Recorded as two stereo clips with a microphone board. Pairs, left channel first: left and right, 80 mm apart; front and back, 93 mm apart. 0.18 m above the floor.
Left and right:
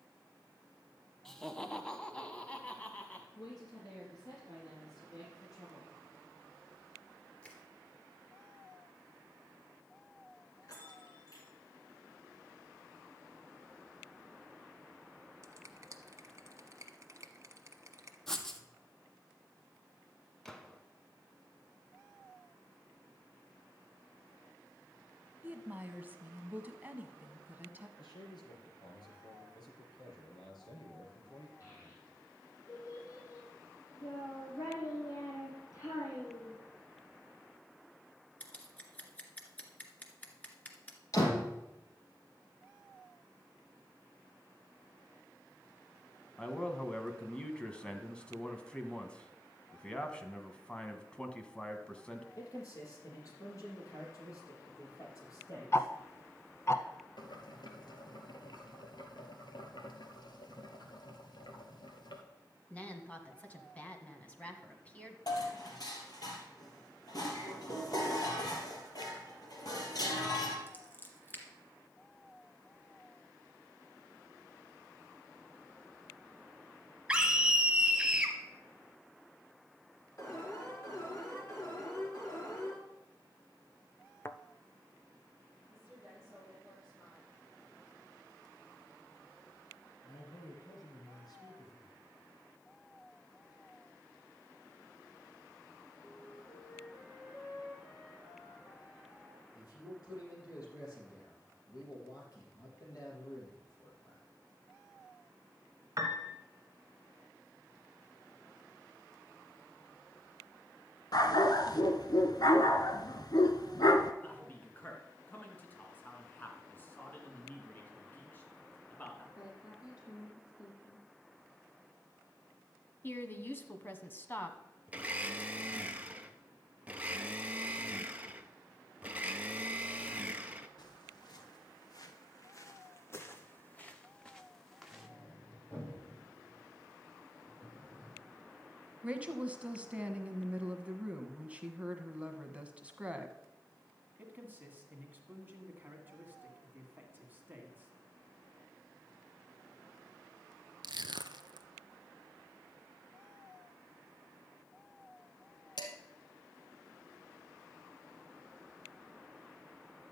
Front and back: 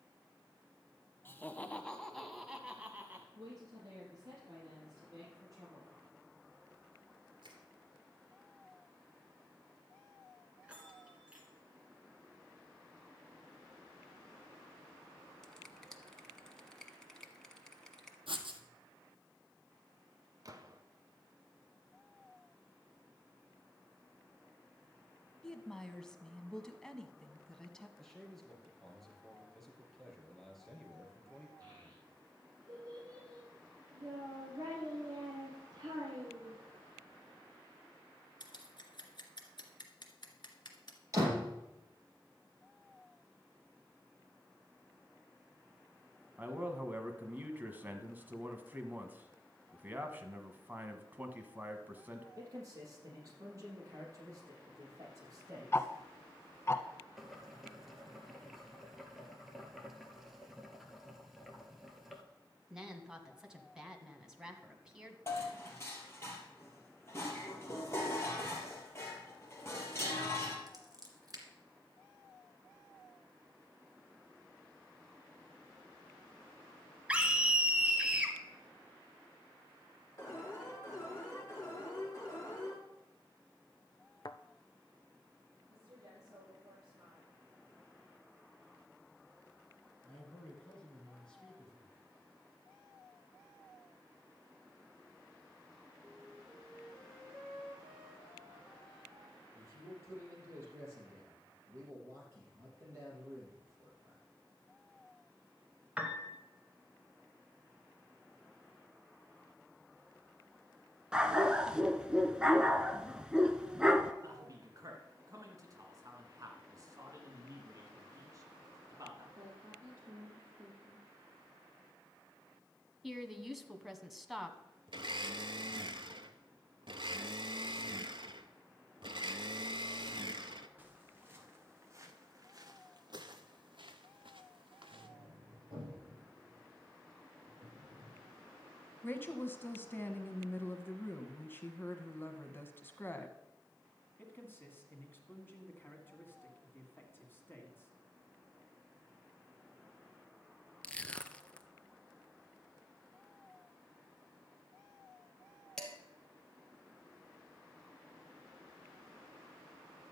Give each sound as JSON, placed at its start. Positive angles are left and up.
{"t": 1.2, "sound": "laughter", "azimuth_deg": 10, "distance_m": 1.3}
{"t": 3.4, "sound": "a woman speaking", "azimuth_deg": 130, "distance_m": 5.5}
{"t": 7.4, "sound": "crushing", "azimuth_deg": 165, "distance_m": 2.5}
{"t": 10.6, "sound": "a bell", "azimuth_deg": 105, "distance_m": 2.5}
{"t": 15.4, "sound": "a finger snap", "azimuth_deg": -80, "distance_m": 1.1}
{"t": 18.3, "sound": "writing", "azimuth_deg": 175, "distance_m": 1.3}
{"t": 20.4, "sound": "a gunshot", "azimuth_deg": 170, "distance_m": 1.1}
{"t": 25.4, "sound": "a woman speaking", "azimuth_deg": -75, "distance_m": 1.1}
{"t": 28.0, "sound": "a man speaking", "azimuth_deg": 90, "distance_m": 3.5}
{"t": 31.6, "sound": "a child speaking", "azimuth_deg": 135, "distance_m": 4.5}
{"t": 38.4, "sound": "scissors", "azimuth_deg": 20, "distance_m": 1.8}
{"t": 41.1, "sound": "a door slam", "azimuth_deg": 130, "distance_m": 4.0}
{"t": 46.4, "sound": "a man speaking", "azimuth_deg": 150, "distance_m": 1.3}
{"t": 52.4, "sound": "a man speaking", "azimuth_deg": 130, "distance_m": 5.0}
{"t": 55.7, "sound": "ticking", "azimuth_deg": 50, "distance_m": 0.8}
{"t": 57.2, "sound": "boiling", "azimuth_deg": 95, "distance_m": 1.6}
{"t": 62.7, "sound": "a woman speaking", "azimuth_deg": 115, "distance_m": 1.6}
{"t": 65.3, "sound": "dishes clattering", "azimuth_deg": 60, "distance_m": 3.0}
{"t": 70.7, "sound": "scissors", "azimuth_deg": 150, "distance_m": 2.5}
{"t": 77.1, "sound": "a scream", "azimuth_deg": -135, "distance_m": 1.5}
{"t": 80.2, "sound": "an alarm", "azimuth_deg": 55, "distance_m": 4.0}
{"t": 84.2, "sound": "a thud", "azimuth_deg": 35, "distance_m": 0.5}
{"t": 85.7, "sound": "a woman speaking", "azimuth_deg": 135, "distance_m": 6.5}
{"t": 90.0, "sound": "a man speaking", "azimuth_deg": 80, "distance_m": 3.0}
{"t": 96.0, "sound": "a flute", "azimuth_deg": 95, "distance_m": 4.5}
{"t": 99.5, "sound": "a man speaking", "azimuth_deg": 125, "distance_m": 5.0}
{"t": 106.0, "sound": "a piano", "azimuth_deg": -110, "distance_m": 1.5}
{"t": 111.1, "sound": "a dog barking", "azimuth_deg": 100, "distance_m": 0.9}
{"t": 114.2, "sound": "a man speaking", "azimuth_deg": 150, "distance_m": 2.0}
{"t": 119.3, "sound": "a woman speaking", "azimuth_deg": 120, "distance_m": 5.5}
{"t": 123.0, "sound": "a woman speaking", "azimuth_deg": 95, "distance_m": 1.1}
{"t": 124.9, "sound": "a blender", "azimuth_deg": -160, "distance_m": 0.8}
{"t": 130.8, "sound": "footsteps", "azimuth_deg": 110, "distance_m": 2.0}
{"t": 134.9, "sound": "a sliding door", "azimuth_deg": 155, "distance_m": 8.0}
{"t": 139.0, "sound": "a woman speaking", "azimuth_deg": -35, "distance_m": 1.1}
{"t": 144.2, "sound": "a man speaking", "azimuth_deg": -45, "distance_m": 1.8}
{"t": 150.8, "sound": "crushing", "azimuth_deg": -75, "distance_m": 0.6}
{"t": 155.8, "sound": "dishes clattering", "azimuth_deg": 85, "distance_m": 3.0}